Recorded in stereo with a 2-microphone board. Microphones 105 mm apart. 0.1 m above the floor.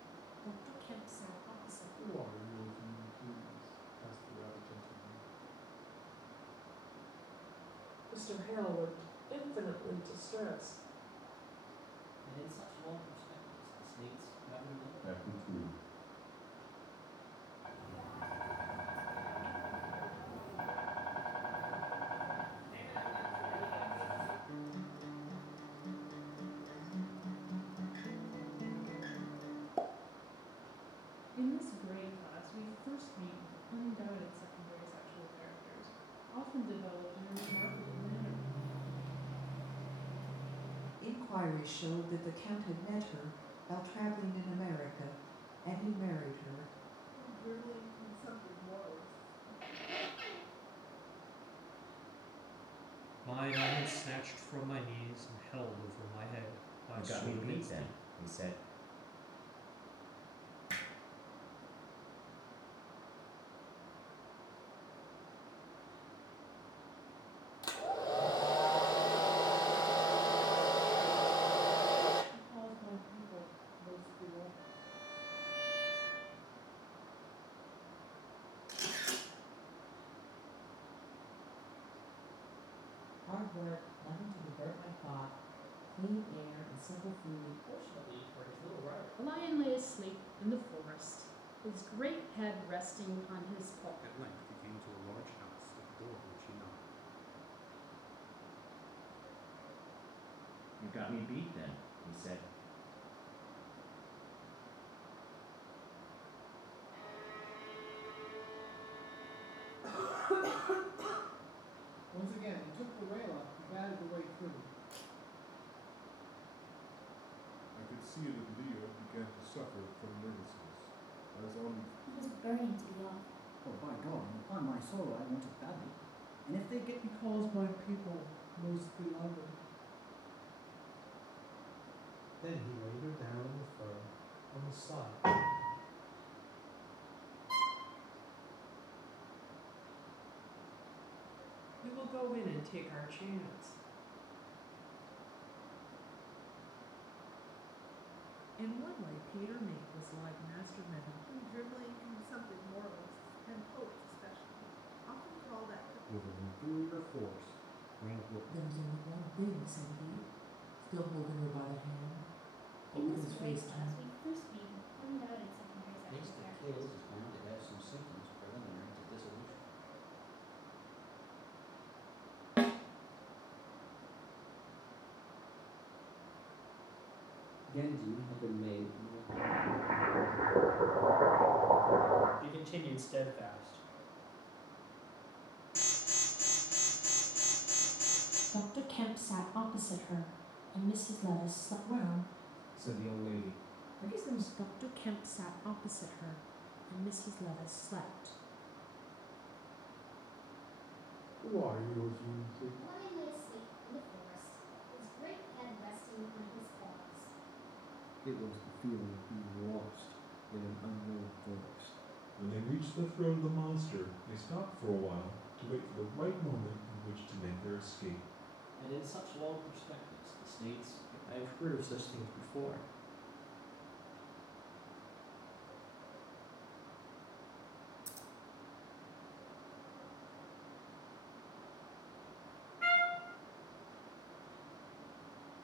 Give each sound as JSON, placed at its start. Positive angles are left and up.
{"t": 0.4, "sound": "a woman speaking", "side_deg": 30, "distance_m": 1.9}
{"t": 2.0, "sound": "a man speaking", "side_deg": 50, "distance_m": 2.5}
{"t": 8.1, "sound": "a woman speaking", "side_deg": -25, "distance_m": 4.5}
{"t": 12.2, "sound": "a man speaking", "side_deg": -25, "distance_m": 4.5}
{"t": 15.0, "sound": "a man speaking", "side_deg": 55, "distance_m": 3.0}
{"t": 17.6, "sound": "tapping", "side_deg": 75, "distance_m": 1.7}
{"t": 24.5, "sound": "a guitar", "side_deg": 50, "distance_m": 1.2}
{"t": 29.8, "sound": "a pop", "side_deg": 5, "distance_m": 0.8}
{"t": 31.3, "sound": "a woman speaking", "side_deg": -25, "distance_m": 2.5}
{"t": 37.3, "sound": "a microwave", "side_deg": 35, "distance_m": 2.0}
{"t": 41.0, "sound": "a woman speaking", "side_deg": 40, "distance_m": 2.5}
{"t": 47.2, "sound": "a woman speaking", "side_deg": 55, "distance_m": 2.5}
{"t": 49.6, "sound": "a squeak", "side_deg": 10, "distance_m": 0.8}
{"t": 53.2, "sound": "a man speaking", "side_deg": 0, "distance_m": 1.4}
{"t": 56.9, "sound": "a man speaking", "side_deg": -30, "distance_m": 1.4}
{"t": 60.7, "sound": "hammering", "side_deg": 70, "distance_m": 2.5}
{"t": 67.6, "sound": "a hair dryer", "side_deg": 40, "distance_m": 0.6}
{"t": 72.3, "sound": "a woman speaking", "side_deg": -10, "distance_m": 3.0}
{"t": 74.6, "sound": "a violin", "side_deg": -35, "distance_m": 0.9}
{"t": 78.7, "sound": "a camera shutter", "side_deg": -30, "distance_m": 1.7}
{"t": 83.3, "sound": "a woman speaking", "side_deg": 45, "distance_m": 2.5}
{"t": 87.7, "sound": "a man speaking", "side_deg": 50, "distance_m": 2.5}
{"t": 89.2, "sound": "a woman speaking", "side_deg": -15, "distance_m": 1.2}
{"t": 94.0, "sound": "a man speaking", "side_deg": -25, "distance_m": 1.1}
{"t": 100.8, "sound": "a man speaking", "side_deg": -10, "distance_m": 1.2}
{"t": 106.9, "sound": "a violin", "side_deg": 45, "distance_m": 2.5}
{"t": 109.8, "sound": "a cough", "side_deg": -25, "distance_m": 4.0}
{"t": 112.1, "sound": "a man speaking", "side_deg": 65, "distance_m": 2.5}
{"t": 114.9, "sound": "a camera shutter", "side_deg": -80, "distance_m": 2.5}
{"t": 117.7, "sound": "a man speaking", "side_deg": 35, "distance_m": 1.4}
{"t": 122.1, "sound": "a woman speaking", "side_deg": 35, "distance_m": 1.7}
{"t": 123.7, "sound": "a man speaking", "side_deg": 25, "distance_m": 1.3}
{"t": 127.0, "sound": "a woman speaking", "side_deg": -5, "distance_m": 2.0}
{"t": 132.4, "sound": "a man speaking", "side_deg": -35, "distance_m": 4.0}
{"t": 135.2, "sound": "a piano", "side_deg": -35, "distance_m": 4.0}
{"t": 137.5, "sound": "a violin", "side_deg": -40, "distance_m": 3.5}
{"t": 141.8, "sound": "a woman speaking", "side_deg": 0, "distance_m": 2.0}
{"t": 148.6, "sound": "a woman speaking", "side_deg": 20, "distance_m": 1.1}
{"t": 151.3, "sound": "a woman speaking", "side_deg": 0, "distance_m": 1.2}
{"t": 156.1, "sound": "a man speaking", "side_deg": 10, "distance_m": 1.9}
{"t": 158.5, "sound": "a woman speaking", "side_deg": -50, "distance_m": 2.5}
{"t": 162.9, "sound": "a woman speaking", "side_deg": 5, "distance_m": 2.5}
{"t": 165.9, "sound": "a man speaking", "side_deg": 50, "distance_m": 2.5}
{"t": 172.6, "sound": "a snare drum", "side_deg": -15, "distance_m": 0.9}
{"t": 177.7, "sound": "a man speaking", "side_deg": 50, "distance_m": 2.0}
{"t": 179.3, "sound": "boiling", "side_deg": -70, "distance_m": 1.7}
{"t": 182.4, "sound": "a man speaking", "side_deg": 0, "distance_m": 3.0}
{"t": 185.8, "sound": "an alarm", "side_deg": 25, "distance_m": 2.5}
{"t": 188.5, "sound": "a woman speaking", "side_deg": 70, "distance_m": 3.0}
{"t": 191.8, "sound": "a man speaking", "side_deg": -35, "distance_m": 4.5}
{"t": 194.6, "sound": "a woman speaking", "side_deg": 25, "distance_m": 1.1}
{"t": 201.4, "sound": "a man speaking", "side_deg": 55, "distance_m": 3.5}
{"t": 202.8, "sound": "a woman speaking", "side_deg": 45, "distance_m": 2.5}
{"t": 208.2, "sound": "a man speaking", "side_deg": 20, "distance_m": 1.1}
{"t": 212.4, "sound": "a man speaking", "side_deg": -15, "distance_m": 4.0}
{"t": 218.8, "sound": "a man speaking", "side_deg": -20, "distance_m": 4.5}
{"t": 221.3, "sound": "a man speaking", "side_deg": 25, "distance_m": 1.5}
{"t": 228.1, "sound": "scissors", "side_deg": -30, "distance_m": 0.7}
{"t": 232.8, "sound": "a trumpet", "side_deg": 15, "distance_m": 1.4}